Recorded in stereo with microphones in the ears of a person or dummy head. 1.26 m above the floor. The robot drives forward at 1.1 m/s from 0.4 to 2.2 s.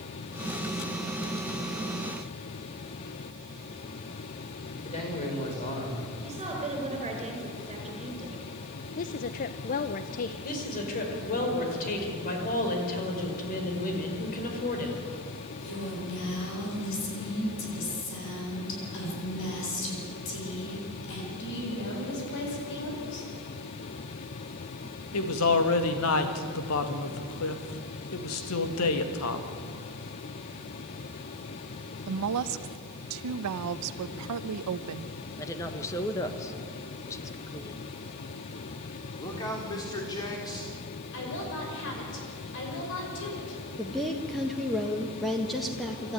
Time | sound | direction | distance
4.8 | a man speaking | 35° left (ahead or behind) | 5 m
6.2 | a woman speaking | 30° right (ahead or behind) | 4.5 m
9.0 | a woman speaking | 45° left (ahead or behind) | 0.7 m
10.4 | a woman speaking | 50° left (ahead or behind) | 5 m
15.6 | a woman speaking | 70° left (ahead or behind) | 9 m
21.3 | a woman speaking | 65° left (ahead or behind) | 7.5 m
25.1 | a man speaking | 70° left (ahead or behind) | 2 m
32.1 | a woman speaking | 75° right (ahead or behind) | 0.9 m
35.4 | a woman speaking | 20° left (ahead or behind) | 1.6 m
39.2 | a man speaking | 20° left (ahead or behind) | 4 m
41.1 | a woman speaking | 70° left (ahead or behind) | 6 m
43.8 | a woman speaking | centre (ahead or behind) | 1.4 m